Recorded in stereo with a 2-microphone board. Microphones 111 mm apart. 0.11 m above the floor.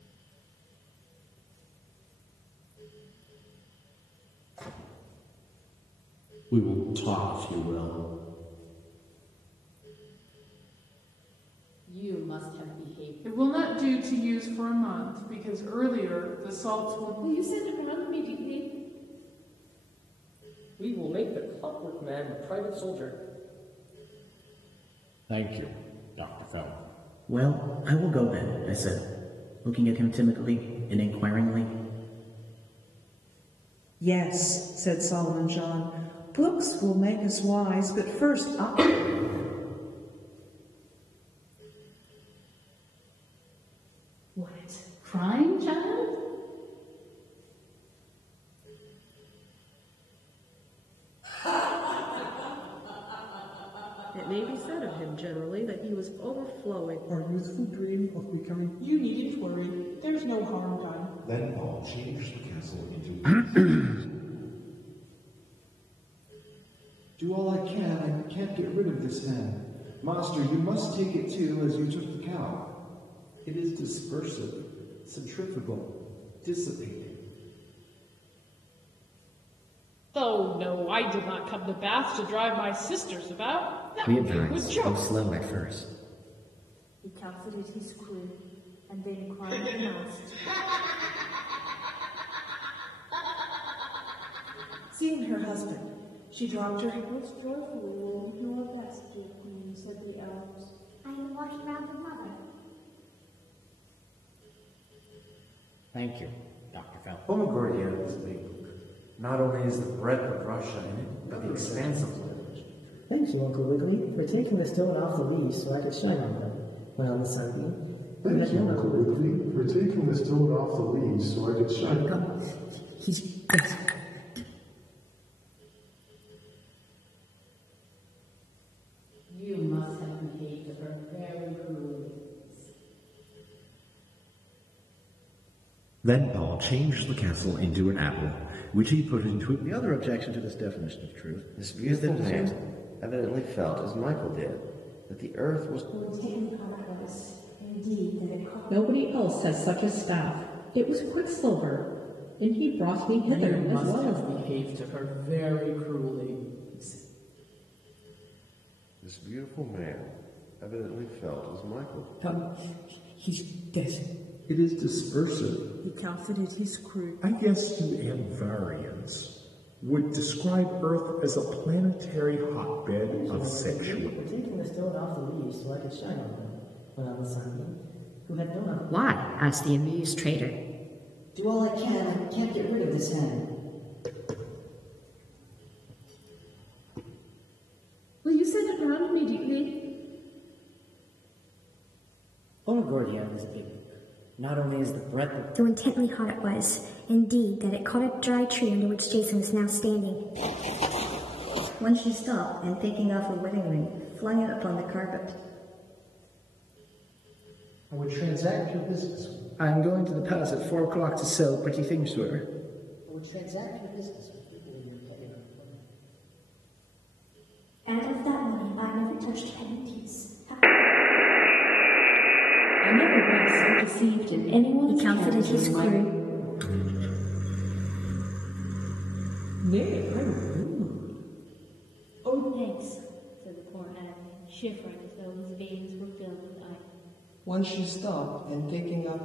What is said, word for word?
We will talk, if you will. You must have behaved. It will not do to use for a month, because earlier the salts will... Will you send a month me to behave? We will make the Clockwork Man a private soldier. Thank you, Doctor Fell. Well, I will go then, I said, looking at him timidly and inquiringly. Yes, said Solomon John. Books will make us wise, but first I... What? Crying, child? It may be said of him generally that he was overflowing. Our youthful dream of becoming... You needn't worry. There's no harm done. Then Paul changed the castle into... Do all I can. I can't get rid of this hen. Master, you must take it too, as you took the cow. It is dispersive, centrifugal, dissipating. Oh no, I did not come to Bath to drive my sisters about. That would be a good joke. Slow at first. He comforted his crew, and then cried the last. Seeing her husband, she dropped her. Most joyfully will you know our best, dear queen, said the elves. I am walking round the mother. Thank you, Doctor Fell. Pomagoria is a big book. Not only is the breadth of Russia in it, but the expanse of language. Thank you, Uncle Wiggily, for taking the stone off the leaves so I could shine on them when on the sunbeam. Thank you, Uncle Wiggily, for taking the stone off the leaves so I could shine on them. He's... You must have behaved to her very cruelly. Then Paul changed the castle into an apple, which he put into it. The other objection to this definition of truth is that the man evidently felt, as Michael did, that the earth was... Nobody else has such a staff. It was quicksilver, and he brought me hither as well. You must have behaved to her very cruelly. This beautiful man evidently felt as Michael. Um, he's dead. It is dispersive. He comforted his crew. I guess you Anvarians would describe Earth as a planetary hotbed of sexuality. We're taking the stone off the leaves so I could shine on them when I was sunbeam, who had no knowledge. Why? asked the amused trader. Do all I can. I can't get rid of this hen. Will you send it around immediately? Onagordia was big. Not only is the breadth of... So intently hot it was, indeed, that it caught a dry tree under which Jason was now standing. When she stopped, and taking off her wedding ring, flung it upon the carpet. I would transact your business with you. I am going to the palace at four o'clock to sell pretty things to her. I would transact your business with you in your favor. And of that money, I never touched pennies. I never was so deceived in anyone's He comforted his crew. Nay, I'm rude. Oh, thanks, said the poor animal, shivering as though his veins were filled with ice. Once she stopped, and taking up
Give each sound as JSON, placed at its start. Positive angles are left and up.
{"t": 4.6, "sound": "a gunshot", "side_deg": 5, "distance_m": 4.0}
{"t": 6.5, "sound": "a man speaking", "side_deg": 55, "distance_m": 3.0}
{"t": 11.9, "sound": "a woman speaking", "side_deg": 65, "distance_m": 4.0}
{"t": 13.2, "sound": "a woman speaking", "side_deg": -5, "distance_m": 4.5}
{"t": 17.2, "sound": "a woman speaking", "side_deg": 75, "distance_m": 7.0}
{"t": 20.8, "sound": "a man speaking", "side_deg": -10, "distance_m": 4.0}
{"t": 25.3, "sound": "a man speaking", "side_deg": -45, "distance_m": 1.9}
{"t": 27.3, "sound": "a man speaking", "side_deg": -15, "distance_m": 1.5}
{"t": 34.0, "sound": "a woman speaking", "side_deg": 20, "distance_m": 2.5}
{"t": 38.8, "sound": "a snare drum", "side_deg": -10, "distance_m": 4.5}
{"t": 44.4, "sound": "a woman speaking", "side_deg": -25, "distance_m": 3.5}
{"t": 51.2, "sound": "laughter", "side_deg": 45, "distance_m": 8.0}
{"t": 54.1, "sound": "a woman speaking", "side_deg": -10, "distance_m": 1.4}
{"t": 57.1, "sound": "a woman speaking", "side_deg": 30, "distance_m": 1.6}
{"t": 58.8, "sound": "a woman speaking", "side_deg": 65, "distance_m": 4.5}
{"t": 61.2, "sound": "a man speaking", "side_deg": 35, "distance_m": 6.5}
{"t": 63.2, "sound": "throat clearing", "side_deg": -10, "distance_m": 0.6}
{"t": 67.2, "sound": "a man speaking", "side_deg": -65, "distance_m": 3.0}
{"t": 73.5, "sound": "a man speaking", "side_deg": 20, "distance_m": 3.5}
{"t": 80.2, "sound": "a woman speaking", "side_deg": -5, "distance_m": 2.5}
{"t": 84.1, "sound": "a man speaking", "side_deg": -10, "distance_m": 1.7}
{"t": 87.0, "sound": "a woman speaking", "side_deg": 30, "distance_m": 4.5}
{"t": 89.4, "sound": "laughter", "side_deg": -45, "distance_m": 5.5}
{"t": 94.9, "sound": "a woman speaking", "side_deg": -40, "distance_m": 3.5}
{"t": 97.1, "sound": "a woman speaking", "side_deg": 60, "distance_m": 4.5}
{"t": 101.0, "sound": "a woman speaking", "side_deg": -20, "distance_m": 8.0}
{"t": 105.9, "sound": "a man speaking", "side_deg": 25, "distance_m": 2.0}
{"t": 107.3, "sound": "a man speaking", "side_deg": -15, "distance_m": 5.5}
{"t": 111.2, "sound": "a man speaking", "side_deg": 55, "distance_m": 5.0}
{"t": 113.1, "sound": "a man speaking", "side_deg": 45, "distance_m": 2.5}
{"t": 118.2, "sound": "a man speaking", "side_deg": -40, "distance_m": 5.5}
{"t": 122.1, "sound": "a man speaking", "side_deg": -30, "distance_m": 1.6}
{"t": 123.5, "sound": "a clink", "side_deg": 15, "distance_m": 0.7}
{"t": 129.3, "sound": "a woman speaking", "side_deg": 15, "distance_m": 6.0}
{"t": 136.0, "sound": "a man speaking", "side_deg": -20, "distance_m": 1.2}
{"t": 139.7, "sound": "a man speaking", "side_deg": 5, "distance_m": 1.6}
{"t": 141.6, "sound": "a man speaking", "side_deg": -5, "distance_m": 2.0}
{"t": 145.9, "sound": "a woman speaking", "side_deg": 75, "distance_m": 4.5}
{"t": 148.7, "sound": "a woman speaking", "side_deg": -45, "distance_m": 1.7}
{"t": 153.3, "sound": "a woman speaking", "side_deg": -20, "distance_m": 3.5}
{"t": 159.0, "sound": "a man speaking", "side_deg": 15, "distance_m": 2.0}
{"t": 162.2, "sound": "a man speaking", "side_deg": 50, "distance_m": 2.5}
{"t": 164.5, "sound": "a man speaking", "side_deg": 30, "distance_m": 1.7}
{"t": 165.8, "sound": "a woman speaking", "side_deg": -30, "distance_m": 1.2}
{"t": 167.2, "sound": "a man speaking", "side_deg": -20, "distance_m": 1.8}
{"t": 173.1, "sound": "a man speaking", "side_deg": 55, "distance_m": 4.0}
{"t": 178.9, "sound": "a woman speaking", "side_deg": 0, "distance_m": 1.2}
{"t": 181.4, "sound": "a man speaking", "side_deg": 55, "distance_m": 5.5}
{"t": 183.9, "sound": "tapping", "side_deg": -35, "distance_m": 2.0}
{"t": 188.2, "sound": "a woman speaking", "side_deg": 30, "distance_m": 1.3}
{"t": 192.7, "sound": "a man speaking", "side_deg": -55, "distance_m": 1.9}
{"t": 195.6, "sound": "a woman speaking", "side_deg": 15, "distance_m": 1.2}
{"t": 200.4, "sound": "running footsteps", "side_deg": 75, "distance_m": 1.5}
{"t": 201.8, "sound": "a woman speaking", "side_deg": -20, "distance_m": 1.6}
{"t": 207.9, "sound": "a man speaking", "side_deg": -20, "distance_m": 6.5}
{"t": 209.6, "sound": "a man speaking", "side_deg": -5, "distance_m": 1.6}
{"t": 213.1, "sound": "a man speaking", "side_deg": 60, "distance_m": 6.0}
{"t": 217.9, "sound": "a woman speaking", "side_deg": 60, "distance_m": 6.0}
{"t": 220.6, "sound": "a buzzer", "side_deg": -10, "distance_m": 0.5}
{"t": 222.8, "sound": "a woman speaking", "side_deg": 45, "distance_m": 3.5}
{"t": 224.9, "sound": "a woman speaking", "side_deg": 10, "distance_m": 1.9}
{"t": 226.4, "sound": "a microwave", "side_deg": -10, "distance_m": 1.0}
{"t": 229.6, "sound": "a woman speaking", "side_deg": -55, "distance_m": 3.0}
{"t": 232.5, "sound": "a woman speaking", "side_deg": 55, "distance_m": 3.0}
{"t": 237.5, "sound": "a woman speaking", "side_deg": 55, "distance_m": 3.0}